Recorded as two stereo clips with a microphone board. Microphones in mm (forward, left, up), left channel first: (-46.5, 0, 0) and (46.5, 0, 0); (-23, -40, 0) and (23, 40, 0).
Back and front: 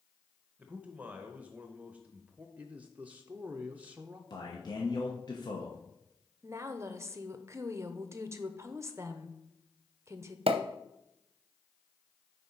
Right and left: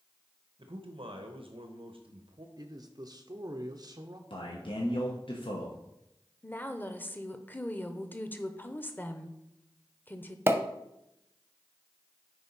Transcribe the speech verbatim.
The Putumayo is one of the most important. It is the story of Soraka. By Daniel Defoe. Now let us see what Kuya will do to oppose them. Continue.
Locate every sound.
0.6 s a man speaking: 75° left, 0.8 m
2.6 s a man speaking: 65° left, 0.6 m
4.3 s a man speaking: 140° right, 1.1 m
6.4 s a woman speaking: 55° right, 0.8 m
10.5 s a pop: 5° right, 0.6 m